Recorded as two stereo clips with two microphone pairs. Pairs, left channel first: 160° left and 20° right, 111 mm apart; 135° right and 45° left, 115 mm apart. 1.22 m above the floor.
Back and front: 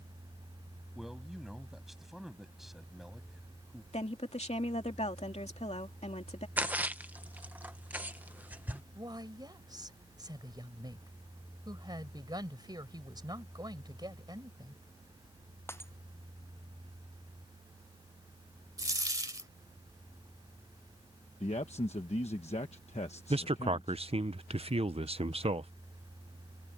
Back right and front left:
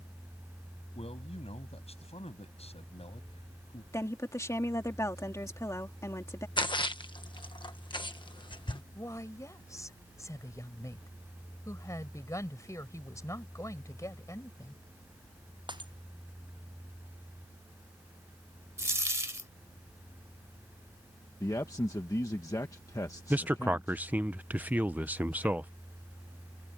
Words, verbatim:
Well, you know, that's the fun of it, said Melek. Then he put the chamois leather belt under his pillow and went to bed. Why, yes, said the young mate, who had begun to fear he was not going to get anything. The absence of these exact tests... Mister Crocker seemed to feel this himself.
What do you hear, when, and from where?
0.9 s a man speaking: 110° right
3.9 s a woman speaking: 160° left
6.6 s a splash: 95° right
8.9 s a woman speaking: 70° right
15.7 s breaking glass: 90° left
18.8 s a dropped coin: 5° left
21.4 s a man speaking: 165° left
23.3 s a man speaking: 25° right